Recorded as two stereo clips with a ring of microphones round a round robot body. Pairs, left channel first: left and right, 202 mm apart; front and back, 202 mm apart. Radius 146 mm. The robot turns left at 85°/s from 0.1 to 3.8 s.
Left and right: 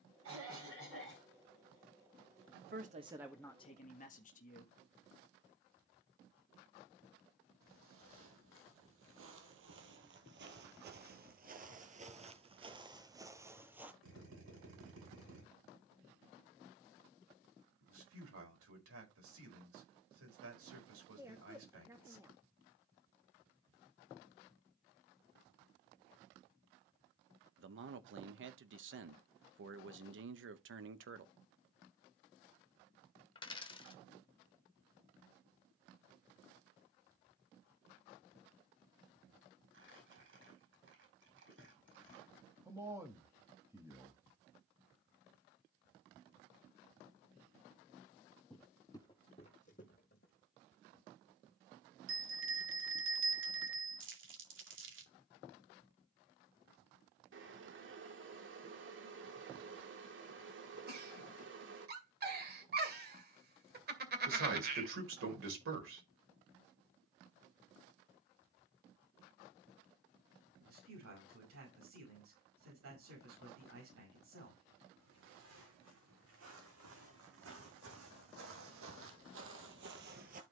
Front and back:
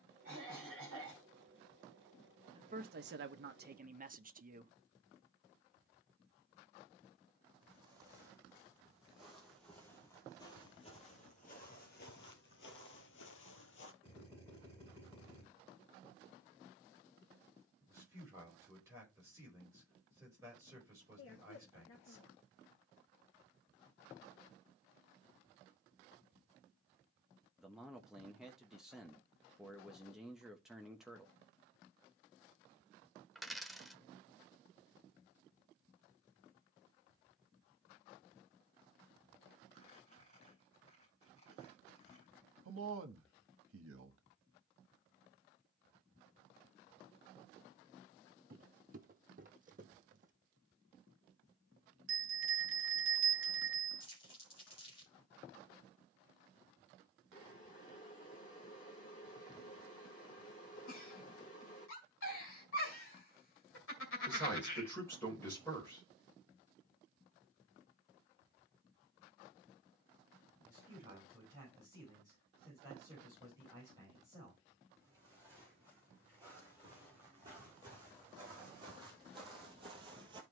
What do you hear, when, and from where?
0.2 s a cough: 115° right, 3 m; by 1.3 s 155° left, 3 m
2.5 s a man speaking: 115° right, 1.1 m; by 4.7 s 140° left, 1.1 m
7.6 s footsteps: 105° right, 2.5 m; by 13.9 s 10° right, 1.9 m
14.0 s a drill: 80° right, 7 m
17.8 s a man speaking: 100° right, 4.5 m
21.2 s a woman speaking: 15° right, 1.8 m
27.6 s a man speaking: 95° right, 0.9 m
33.4 s a dropped coin: 90° left, 0.7 m
39.7 s crumpling: 70° right, 5.5 m
42.6 s a man speaking: 170° right, 1.4 m
48.5 s footsteps: straight behind, 1.2 m; by 50.3 s 135° left, 1.7 m
52.1 s a bell: 135° right, 1.1 m
54.0 s crumpling: 70° right, 2.5 m
57.3 s boiling: 65° right, 1.7 m
60.9 s a giggle: 50° right, 2.5 m
64.2 s a man speaking: 80° right, 4.5 m
70.6 s a man speaking: 100° right, 5 m
74.9 s footsteps: 100° right, 6 m; by 80.4 s 120° right, 1.2 m